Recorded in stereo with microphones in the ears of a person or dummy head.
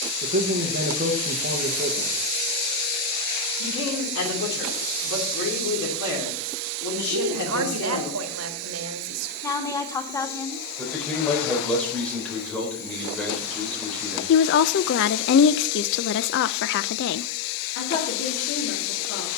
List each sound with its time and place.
0.2 s a man speaking: 35° right (ahead or behind), 1.2 m
3.6 s a man speaking: 70° left (ahead or behind), 3 m
7.1 s a woman speaking: 75° right (ahead or behind), 1.5 m
9.4 s a woman speaking: 15° left (ahead or behind), 1.8 m
10.8 s a man speaking: 10° left (ahead or behind), 4 m
14.3 s a woman speaking: 65° left (ahead or behind), 0.6 m
17.8 s a woman speaking: 70° left (ahead or behind), 3.5 m